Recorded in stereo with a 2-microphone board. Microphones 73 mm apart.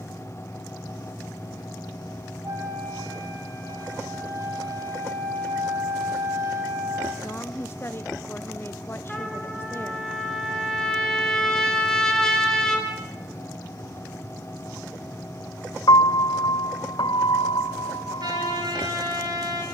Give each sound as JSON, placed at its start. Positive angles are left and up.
{"t": 2.4, "sound": "a flute", "side_deg": -50, "distance_m": 9.0}
{"t": 7.2, "sound": "a woman speaking", "side_deg": 35, "distance_m": 0.6}
{"t": 9.1, "sound": "a trumpet", "side_deg": 10, "distance_m": 3.0}
{"t": 15.9, "sound": "a piano", "side_deg": 70, "distance_m": 0.8}
{"t": 18.2, "sound": "a trumpet", "side_deg": -70, "distance_m": 10.0}